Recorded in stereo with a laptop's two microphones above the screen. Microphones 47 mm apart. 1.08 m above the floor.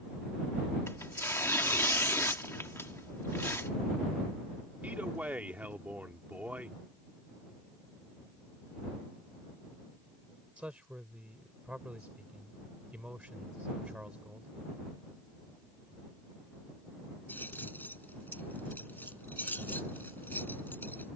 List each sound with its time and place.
0.9 s tearing paper: 60° left (ahead or behind)
4.8 s a man speaking: 35° right (ahead or behind)
10.6 s a man speaking: 25° right (ahead or behind)
17.3 s keys jangling: 45° left (ahead or behind)